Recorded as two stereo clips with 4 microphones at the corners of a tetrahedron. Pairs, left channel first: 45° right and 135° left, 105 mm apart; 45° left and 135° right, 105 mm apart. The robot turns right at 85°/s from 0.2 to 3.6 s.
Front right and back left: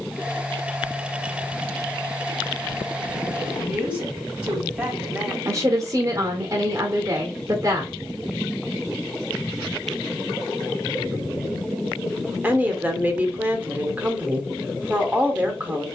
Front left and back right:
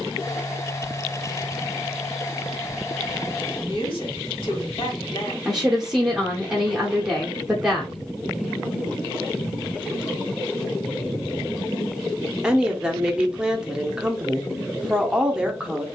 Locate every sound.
3.5 s a woman speaking: 55° left, 2.5 m; by 5.3 s 60° left, 2.5 m
5.5 s a woman speaking: 145° left, 0.8 m
12.4 s a woman speaking: 160° left, 0.9 m